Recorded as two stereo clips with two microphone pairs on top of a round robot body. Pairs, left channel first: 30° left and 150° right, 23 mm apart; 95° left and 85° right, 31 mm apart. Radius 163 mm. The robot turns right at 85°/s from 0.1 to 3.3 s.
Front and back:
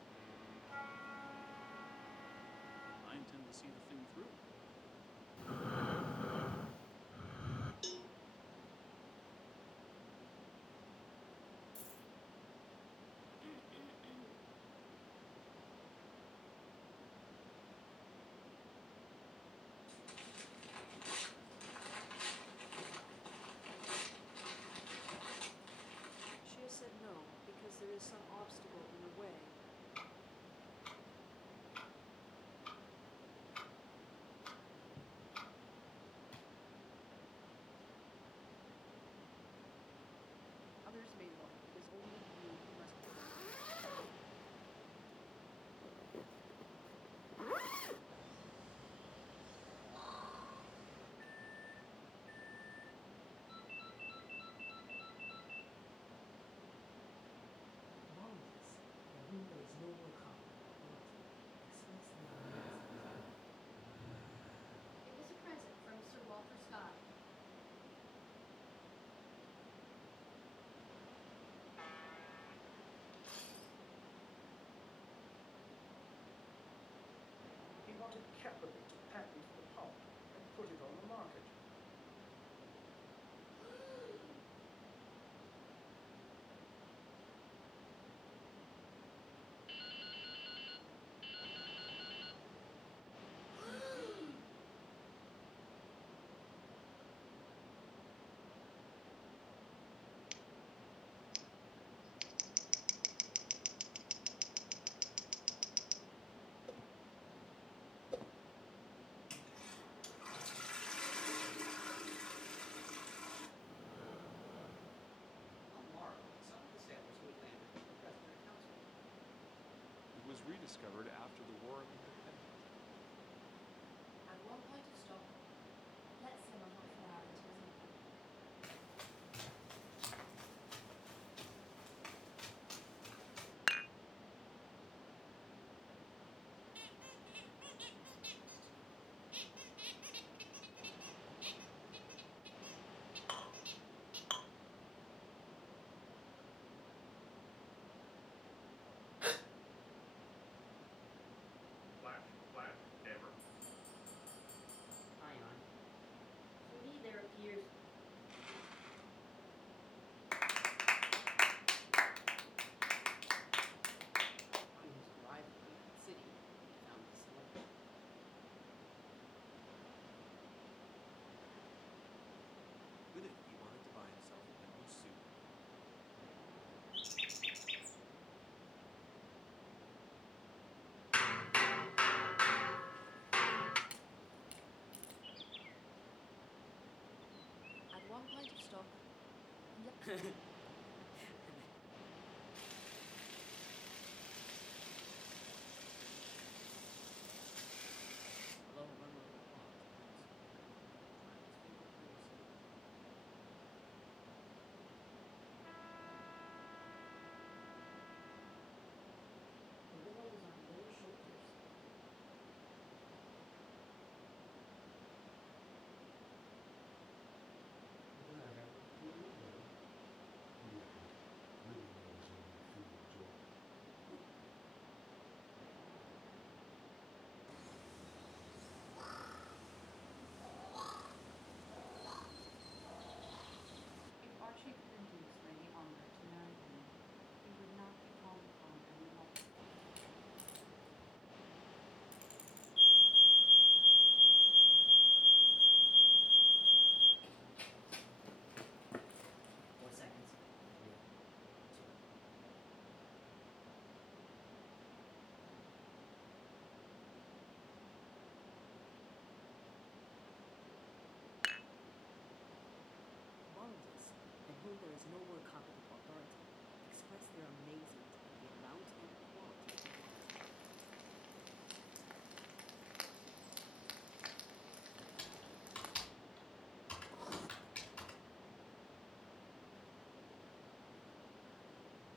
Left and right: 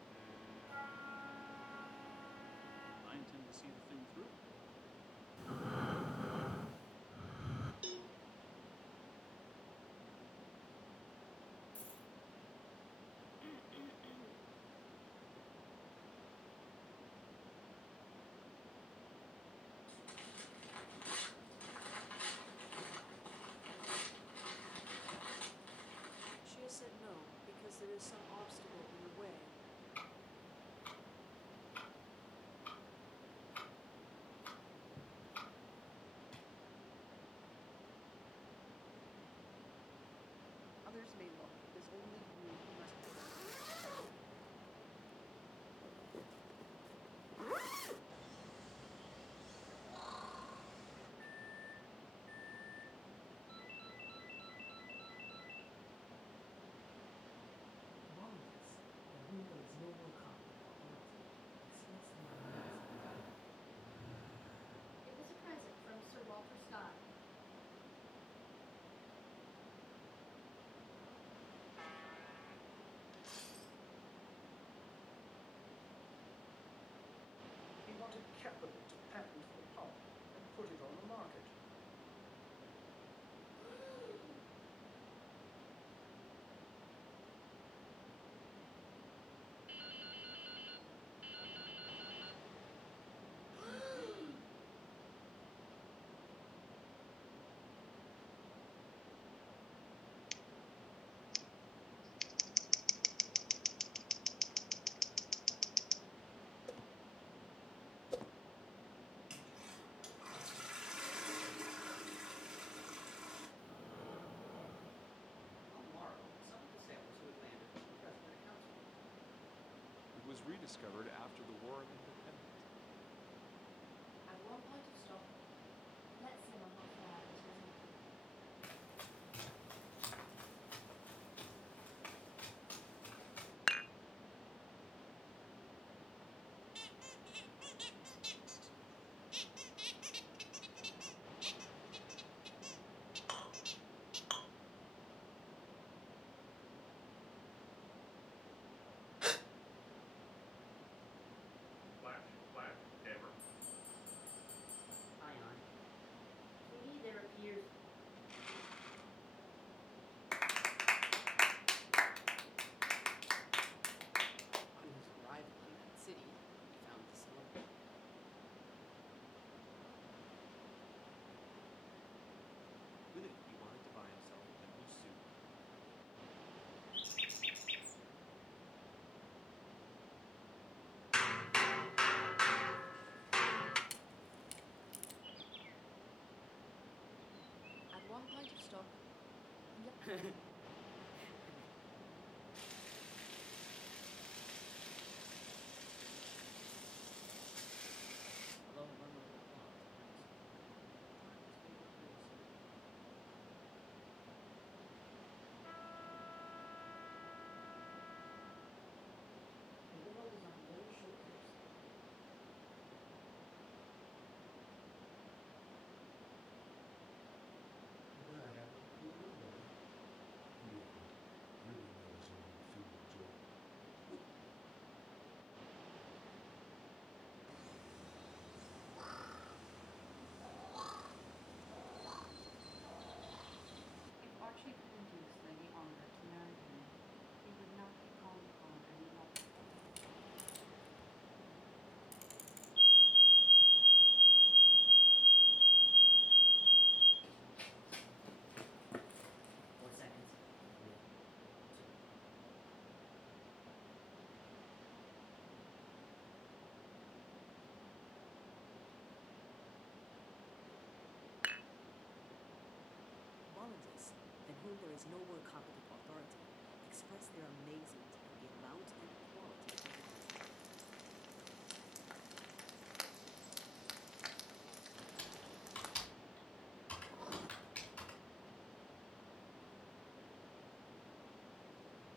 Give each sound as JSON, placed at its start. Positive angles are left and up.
{"t": 0.7, "sound": "a flute", "azimuth_deg": -105, "distance_m": 3.5}
{"t": 3.0, "sound": "a man speaking", "azimuth_deg": -50, "distance_m": 1.0}
{"t": 5.4, "sound": "breathing", "azimuth_deg": -10, "distance_m": 0.9}
{"t": 7.8, "sound": "a cowbell", "azimuth_deg": -45, "distance_m": 2.5}
{"t": 11.8, "sound": "a dropped coin", "azimuth_deg": 110, "distance_m": 6.0}
{"t": 13.4, "sound": "throat clearing", "azimuth_deg": 130, "distance_m": 0.9}
{"t": 19.9, "sound": "tearing paper", "azimuth_deg": 75, "distance_m": 5.5}
{"t": 26.4, "sound": "a woman speaking", "azimuth_deg": 0, "distance_m": 1.7}
{"t": 29.9, "sound": "ticking", "azimuth_deg": 80, "distance_m": 3.0}
{"t": 36.3, "sound": "a drawer", "azimuth_deg": 30, "distance_m": 3.0}
{"t": 40.9, "sound": "a woman speaking", "azimuth_deg": -145, "distance_m": 0.9}
{"t": 43.0, "sound": "a zipper", "azimuth_deg": 10, "distance_m": 0.7}
{"t": 48.1, "sound": "laughter", "azimuth_deg": 170, "distance_m": 3.0}
{"t": 51.2, "sound": "a microwave", "azimuth_deg": 85, "distance_m": 6.0}
{"t": 53.5, "sound": "a ringtone", "azimuth_deg": 130, "distance_m": 3.0}
{"t": 58.1, "sound": "a woman speaking", "azimuth_deg": 70, "distance_m": 4.5}
{"t": 62.2, "sound": "breathing", "azimuth_deg": 100, "distance_m": 4.5}
{"t": 65.0, "sound": "a woman speaking", "azimuth_deg": 70, "distance_m": 5.5}
{"t": 71.8, "sound": "a buzzer", "azimuth_deg": 5, "distance_m": 2.0}
{"t": 73.1, "sound": "a dropped coin", "azimuth_deg": 20, "distance_m": 2.5}
{"t": 77.9, "sound": "a man speaking", "azimuth_deg": 35, "distance_m": 3.0}
{"t": 83.5, "sound": "breathing", "azimuth_deg": 85, "distance_m": 6.0}
{"t": 89.7, "sound": "dripping", "azimuth_deg": -60, "distance_m": 1.0}
{"t": 93.5, "sound": "breathing", "azimuth_deg": -20, "distance_m": 1.0}
{"t": 100.3, "sound": "scissors", "azimuth_deg": 160, "distance_m": 0.6}
{"t": 106.7, "sound": "a whoosh", "azimuth_deg": 170, "distance_m": 0.7}
{"t": 109.3, "sound": "a toilet flushing", "azimuth_deg": -20, "distance_m": 1.8}
{"t": 113.6, "sound": "breathing", "azimuth_deg": 115, "distance_m": 2.5}
{"t": 115.7, "sound": "a man speaking", "azimuth_deg": 95, "distance_m": 6.5}
{"t": 117.8, "sound": "a snare drum", "azimuth_deg": 145, "distance_m": 1.1}
{"t": 120.1, "sound": "a man speaking", "azimuth_deg": 135, "distance_m": 0.8}
{"t": 124.3, "sound": "a woman speaking", "azimuth_deg": 115, "distance_m": 5.0}
{"t": 128.6, "sound": "running footsteps", "azimuth_deg": 90, "distance_m": 4.5}
{"t": 133.7, "sound": "dishes clattering", "azimuth_deg": 85, "distance_m": 0.7}
{"t": 136.8, "sound": "a squeak", "azimuth_deg": -160, "distance_m": 0.7}
{"t": 143.3, "sound": "a clink", "azimuth_deg": 40, "distance_m": 2.0}
{"t": 149.2, "sound": "a gasp", "azimuth_deg": -155, "distance_m": 0.7}
{"t": 152.0, "sound": "a man speaking", "azimuth_deg": 60, "distance_m": 6.0}
{"t": 153.4, "sound": "a bell", "azimuth_deg": 80, "distance_m": 4.0}
{"t": 155.2, "sound": "a man speaking", "azimuth_deg": 110, "distance_m": 5.5}
{"t": 158.2, "sound": "crushing", "azimuth_deg": 155, "distance_m": 0.8}
{"t": 160.3, "sound": "a clap", "azimuth_deg": 45, "distance_m": 1.0}
{"t": 164.8, "sound": "a man speaking", "azimuth_deg": -175, "distance_m": 2.0}
{"t": 167.6, "sound": "a snare drum", "azimuth_deg": 110, "distance_m": 5.0}
{"t": 173.1, "sound": "a man speaking", "azimuth_deg": 90, "distance_m": 1.7}
{"t": 176.9, "sound": "a bird", "azimuth_deg": 100, "distance_m": 2.5}
{"t": 181.1, "sound": "hammering", "azimuth_deg": 35, "distance_m": 1.4}
{"t": 183.9, "sound": "a camera shutter", "azimuth_deg": 180, "distance_m": 1.5}
{"t": 185.2, "sound": "a bird", "azimuth_deg": -50, "distance_m": 1.7}
{"t": 187.9, "sound": "a woman speaking", "azimuth_deg": -5, "distance_m": 1.2}
{"t": 190.0, "sound": "laughter", "azimuth_deg": -40, "distance_m": 1.3}
{"t": 192.5, "sound": "frying", "azimuth_deg": 50, "distance_m": 2.5}
{"t": 198.7, "sound": "a man speaking", "azimuth_deg": -115, "distance_m": 1.5}
{"t": 205.6, "sound": "a trumpet", "azimuth_deg": 105, "distance_m": 3.5}
{"t": 209.9, "sound": "a man speaking", "azimuth_deg": 115, "distance_m": 3.0}
{"t": 218.2, "sound": "a man speaking", "azimuth_deg": -165, "distance_m": 3.0}
{"t": 224.1, "sound": "a whoosh", "azimuth_deg": 160, "distance_m": 1.5}
{"t": 227.5, "sound": "laughter", "azimuth_deg": -20, "distance_m": 0.8}
{"t": 234.2, "sound": "a woman speaking", "azimuth_deg": -140, "distance_m": 2.0}
{"t": 239.3, "sound": "a camera shutter", "azimuth_deg": 165, "distance_m": 3.5}
{"t": 242.8, "sound": "a fire alarm", "azimuth_deg": 125, "distance_m": 4.5}
{"t": 247.2, "sound": "running footsteps", "azimuth_deg": 30, "distance_m": 0.6}
{"t": 249.8, "sound": "a man speaking", "azimuth_deg": 100, "distance_m": 6.5}
{"t": 261.4, "sound": "dishes clattering", "azimuth_deg": -60, "distance_m": 0.7}
{"t": 263.5, "sound": "a woman speaking", "azimuth_deg": -170, "distance_m": 1.1}
{"t": 269.7, "sound": "frying", "azimuth_deg": -170, "distance_m": 2.0}
{"t": 275.2, "sound": "typing on a keyboard", "azimuth_deg": 55, "distance_m": 4.5}
{"t": 277.1, "sound": "writing", "azimuth_deg": -40, "distance_m": 0.9}